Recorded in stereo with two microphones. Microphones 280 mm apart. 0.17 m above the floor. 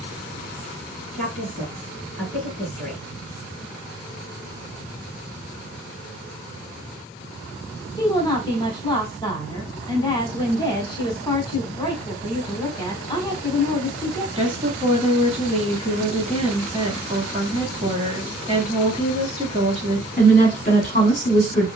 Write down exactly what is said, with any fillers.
Chapter six. A Bit of History. He will not be much loss, sire, and as, when dead, she was far too frightful for you to look at, I have given orders to get her. Just before they were to leave, he was again sent for from headquarters, and told he was to go to the... And Minetta Thomas whispered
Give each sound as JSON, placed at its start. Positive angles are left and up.
{"t": 1.1, "sound": "a woman speaking", "side_deg": 5, "distance_m": 2.5}
{"t": 8.0, "sound": "a woman speaking", "side_deg": 15, "distance_m": 1.0}
{"t": 14.3, "sound": "a woman speaking", "side_deg": -20, "distance_m": 1.1}
{"t": 20.2, "sound": "a woman speaking", "side_deg": 30, "distance_m": 1.3}